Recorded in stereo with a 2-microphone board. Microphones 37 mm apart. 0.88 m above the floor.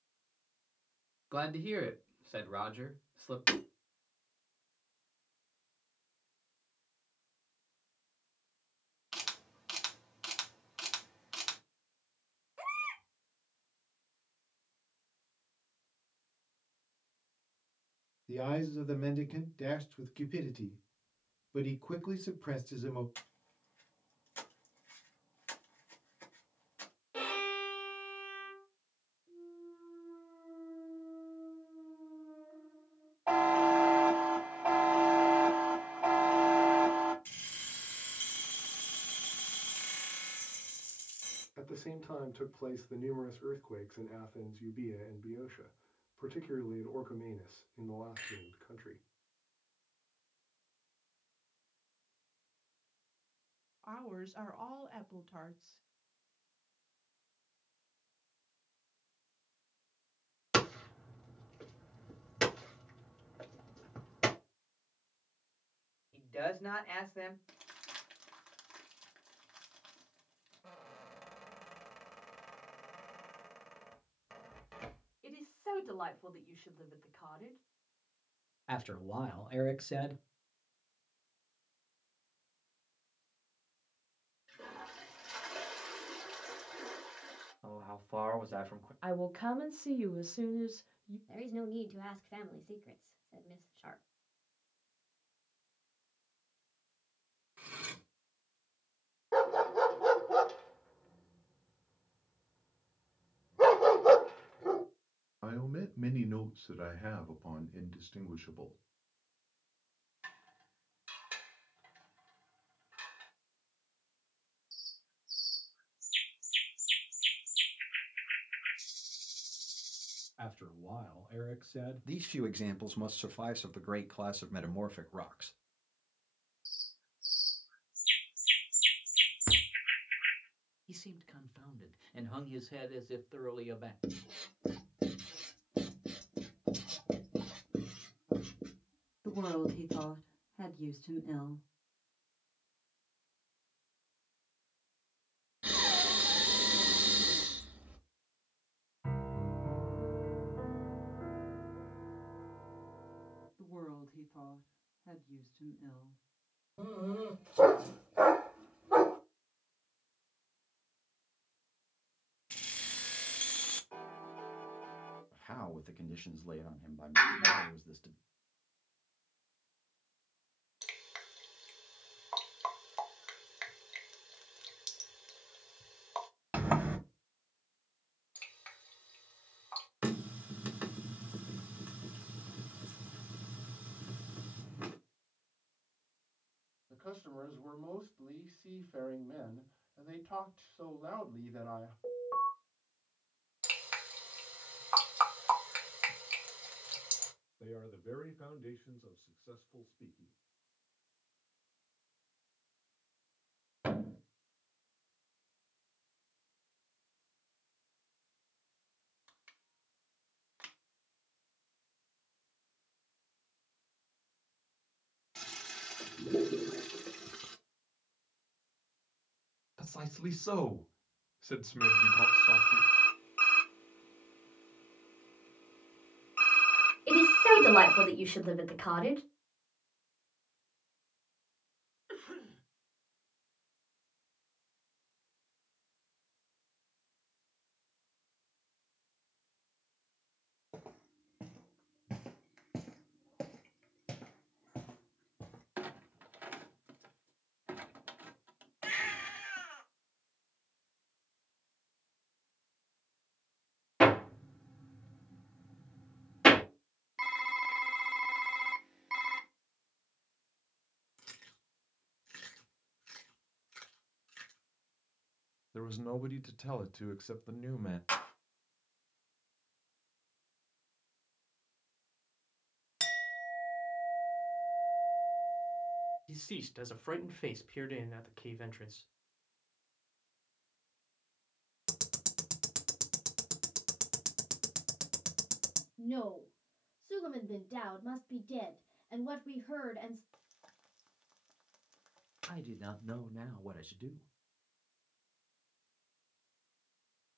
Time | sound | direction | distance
1.3 | a man speaking | 50° right (ahead or behind) | 1.2 m
3.5 | breaking glass | 40° left (ahead or behind) | 1.6 m
9.1 | a camera shutter | 5° right (ahead or behind) | 1.1 m
12.6 | a baby crying | 50° right (ahead or behind) | 1.6 m
18.3 | a man speaking | 25° left (ahead or behind) | 0.9 m
23.1 | breathing | 80° left | 0.8 m
27.1 | a violin | 45° left (ahead or behind) | 0.9 m
29.3 | a clunk | 5° right (ahead or behind) | 1.1 m
33.3 | a buzzer | 45° right (ahead or behind) | 1.0 m
37.2 | keys jangling | 80° left | 1.4 m
41.6 | a man speaking | 40° left (ahead or behind) | 1.9 m
48.2 | a rattle | 40° right (ahead or behind) | 1.8 m
53.8 | a woman speaking | 15° right (ahead or behind) | 0.7 m
60.5 | hammering | 10° left (ahead or behind) | 1.5 m
66.1 | a man speaking | 45° left (ahead or behind) | 1.9 m
67.5 | crumpling | 25° right (ahead or behind) | 1.1 m
70.6 | a squeak | centre (ahead or behind) | 0.7 m
75.2 | a woman speaking | 45° left (ahead or behind) | 1.7 m
78.7 | a man speaking | 25° left (ahead or behind) | 0.7 m
84.5 | a toilet flushing | 10° right (ahead or behind) | 0.8 m
87.6 | a man speaking | 50° right (ahead or behind) | 1.0 m
89.0 | a woman speaking | 35° right (ahead or behind) | 0.8 m
91.3 | a woman speaking | 10° left (ahead or behind) | 1.0 m
97.6 | cutlery clinking | 55° right (ahead or behind) | 1.1 m
99.3 | a dog barking | 10° left (ahead or behind) | 0.5 m
105.4 | a man speaking | 55° right (ahead or behind) | 0.7 m
110.2 | dishes clattering | 55° right (ahead or behind) | 1.3 m
114.7 | a bird | 10° right (ahead or behind) | 1.1 m
120.4 | a man speaking | 55° right (ahead or behind) | 1.5 m
122.0 | a man speaking | 45° right (ahead or behind) | 0.6 m
126.7 | a bird | 40° right (ahead or behind) | 1.7 m
129.5 | a thud | 45° right (ahead or behind) | 0.5 m
130.9 | a man speaking | 10° right (ahead or behind) | 0.9 m
134.0 | writing | 25° right (ahead or behind) | 0.6 m
139.2 | a woman speaking | 45° left (ahead or behind) | 1.4 m
145.6 | breathing | 50° right (ahead or behind) | 0.9 m
149.0 | a piano | 45° left (ahead or behind) | 1.9 m
153.6 | a woman speaking | 45° left (ahead or behind) | 1.4 m
156.8 | a dog barking | 40° right (ahead or behind) | 1.5 m
162.5 | keys jangling | 40° left (ahead or behind) | 0.5 m
163.9 | a piano | 55° left (ahead or behind) | 1.8 m
165.3 | a man speaking | 40° left (ahead or behind) | 0.7 m
167.2 | a clap | 60° left (ahead or behind) | 1.8 m
170.8 | dripping | 15° right (ahead or behind) | 0.6 m
176.5 | a sliding door | 60° right (ahead or behind) | 1.2 m
178.3 | dripping | 50° left (ahead or behind) | 1.4 m
180.0 | a running tap | 65° right (ahead or behind) | 1.4 m
186.9 | a man speaking | 40° right (ahead or behind) | 1.9 m
192.0 | an alarm | 45° left (ahead or behind) | 2.0 m
193.6 | dripping | 55° right (ahead or behind) | 0.9 m
197.6 | a man speaking | 60° left (ahead or behind) | 1.5 m
203.8 | a thud | 45° right (ahead or behind) | 1.0 m
209.3 | crushing | 60° right (ahead or behind) | 1.3 m
215.3 | a toilet flushing | 15° left (ahead or behind) | 0.8 m
219.8 | a man speaking | 25° left (ahead or behind) | 1.0 m
221.8 | typing on a keyboard | 65° left (ahead or behind) | 1.0 m
227.1 | a woman speaking | 50° left (ahead or behind) | 1.8 m
232.1 | a cough | 35° right (ahead or behind) | 1.6 m
240.7 | footsteps | 55° right (ahead or behind) | 1.4 m
245.8 | a clunk | 60° right (ahead or behind) | 0.5 m
248.8 | a baby crying | 45° left (ahead or behind) | 2.0 m
254.0 | hammering | 20° left (ahead or behind) | 1.0 m
257.2 | typing on a keyboard | 15° right (ahead or behind) | 0.7 m
261.2 | chewing | 15° left (ahead or behind) | 1.2 m
265.7 | a man speaking | 30° left (ahead or behind) | 0.5 m
268.1 | a clap | 60° left (ahead or behind) | 1.1 m
273.0 | a clink | 25° left (ahead or behind) | 0.6 m
276.3 | a man speaking | 30° left (ahead or behind) | 0.8 m
281.9 | ticking | 20° right (ahead or behind) | 0.6 m
286.0 | a woman speaking | 55° left (ahead or behind) | 1.1 m
290.3 | frying | 25° right (ahead or behind) | 0.6 m
292.5 | a man speaking | 45° right (ahead or behind) | 0.5 m